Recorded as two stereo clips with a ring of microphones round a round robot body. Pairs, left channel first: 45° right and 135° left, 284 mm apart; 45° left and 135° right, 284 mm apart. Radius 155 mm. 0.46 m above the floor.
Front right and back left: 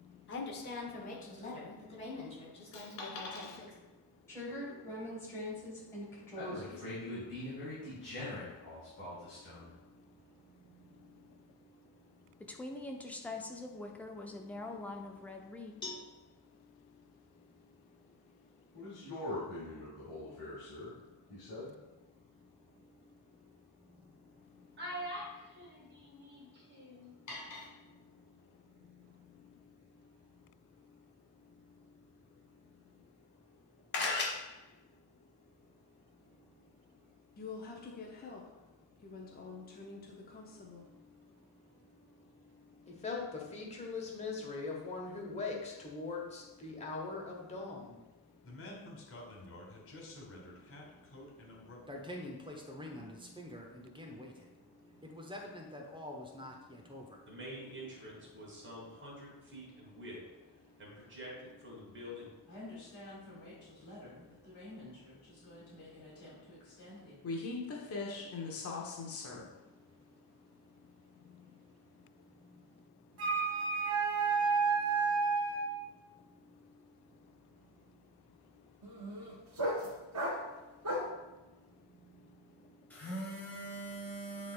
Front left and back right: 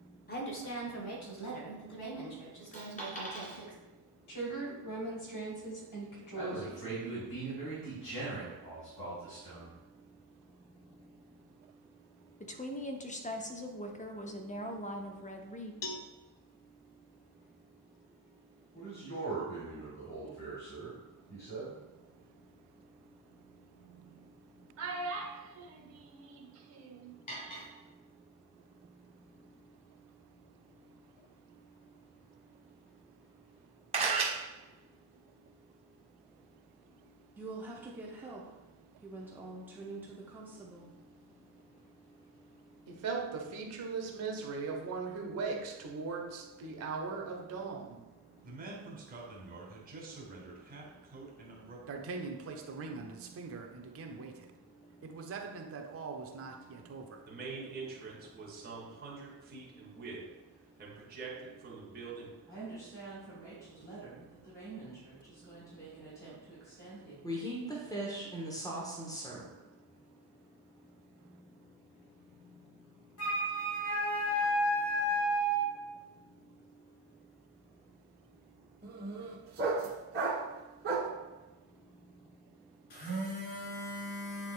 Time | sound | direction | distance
0.3 | a woman speaking | 5° right | 1.1 m
2.7 | a dropped coin | 20° right | 2 m
4.3 | a woman speaking | 35° left | 3.5 m
6.3 | a man speaking | straight ahead | 3.5 m
12.4 | a woman speaking | 35° left | 0.7 m
15.8 | a cowbell | 30° left | 0.6 m
18.7 | a man speaking | 10° right | 2.5 m
24.8 | a child speaking | 175° right | 1.8 m
27.3 | cutlery clinking | 15° right | 3 m
33.9 | a camera shutter | 75° right | 1.5 m
37.4 | a woman speaking | 55° right | 1.0 m
42.9 | a woman speaking | 110° right | 1.5 m
48.4 | a man speaking | 80° right | 1.8 m
51.9 | a man speaking | 155° right | 1.1 m
57.3 | a man speaking | 175° left | 2.5 m
62.5 | a woman speaking | 10° right | 3 m
67.2 | a woman speaking | 30° right | 1.2 m
73.2 | a flute | 90° left | 1.4 m
78.8 | a dog barking | 170° left | 1.8 m
82.9 | a phone buzzing | 40° left | 2.5 m